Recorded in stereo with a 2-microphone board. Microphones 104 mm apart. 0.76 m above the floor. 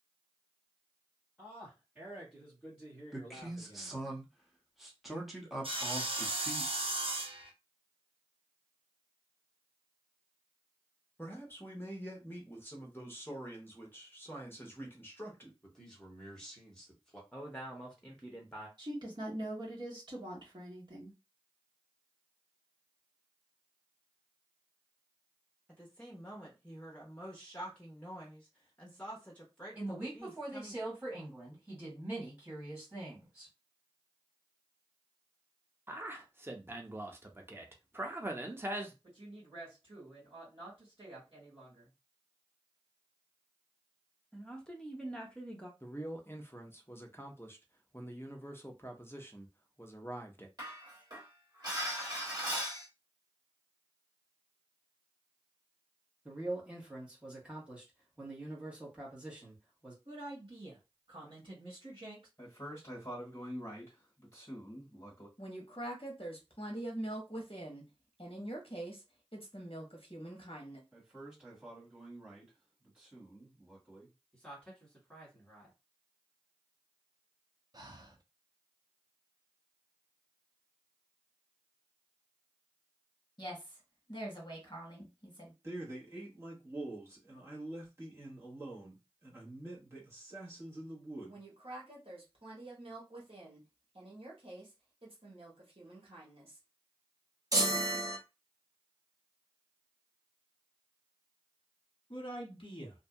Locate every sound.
1.4 s a man speaking: 20° right (ahead or behind), 1.8 m; by 4.1 s 30° left (ahead or behind), 1.2 m
3.1 s a man speaking: centre (ahead or behind), 0.9 m
5.6 s sawing: 60° right (ahead or behind), 0.6 m
11.2 s a man speaking: 20° left (ahead or behind), 0.9 m
15.6 s a man speaking: 5° left (ahead or behind), 1.2 m
17.3 s a man speaking: 10° left (ahead or behind), 0.6 m
18.8 s a woman speaking: 45° right (ahead or behind), 1.4 m
25.7 s a woman speaking: 15° left (ahead or behind), 0.9 m
29.8 s a woman speaking: 20° right (ahead or behind), 2.0 m
35.9 s a man speaking: 20° right (ahead or behind), 0.6 m
39.0 s a woman speaking: 55° right (ahead or behind), 1.9 m
44.3 s a woman speaking: 10° left (ahead or behind), 0.7 m
45.8 s a man speaking: 25° left (ahead or behind), 0.6 m
50.6 s dishes clattering: 40° right (ahead or behind), 1.7 m
56.2 s a man speaking: 10° right (ahead or behind), 1.0 m
60.0 s a man speaking: 55° right (ahead or behind), 1.4 m
62.4 s a man speaking: 30° left (ahead or behind), 1.3 m
65.4 s a woman speaking: 60° left (ahead or behind), 0.7 m
70.9 s a man speaking: 10° right (ahead or behind), 1.6 m
74.3 s a man speaking: 5° left (ahead or behind), 1.6 m
77.7 s breathing: 40° right (ahead or behind), 0.5 m
83.4 s a woman speaking: 45° left (ahead or behind), 1.3 m
85.6 s a man speaking: 25° right (ahead or behind), 1.4 m
91.3 s a woman speaking: 65° right (ahead or behind), 1.3 m
97.5 s a chime: 35° right (ahead or behind), 0.8 m
102.1 s a man speaking: 60° left (ahead or behind), 0.9 m